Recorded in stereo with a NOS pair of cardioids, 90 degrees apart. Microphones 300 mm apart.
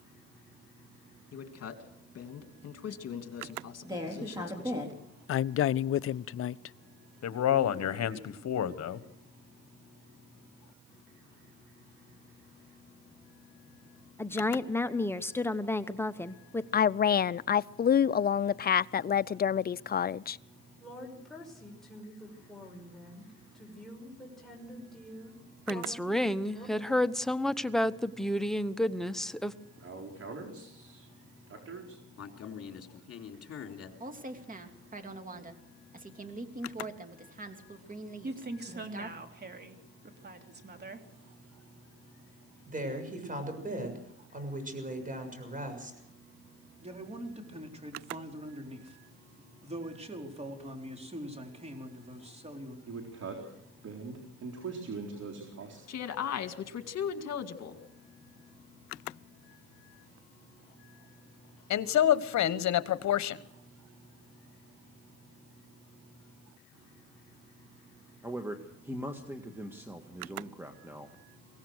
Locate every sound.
1.3 s a man speaking: 55° left, 3 m
3.8 s a woman speaking: 15° right, 3.5 m
5.3 s a man speaking: 50° left, 0.5 m
7.2 s a man speaking: 60° left, 1.4 m
14.2 s a woman speaking: 10° left, 0.8 m
16.7 s a woman speaking: 30° left, 0.5 m
20.8 s a woman speaking: straight ahead, 5.5 m
25.7 s a woman speaking: straight ahead, 1.0 m
29.8 s a man speaking: 45° right, 5 m
32.2 s a man speaking: 55° left, 3.5 m
34.0 s a woman speaking: 25° right, 3 m
38.2 s a woman speaking: 35° right, 3 m
42.7 s a woman speaking: 25° right, 7 m
46.8 s a man speaking: 20° right, 4.5 m
52.9 s a man speaking: 55° right, 4 m
55.9 s a woman speaking: 60° left, 2 m
61.7 s a man speaking: 65° left, 1.2 m
68.2 s a man speaking: 5° right, 1.8 m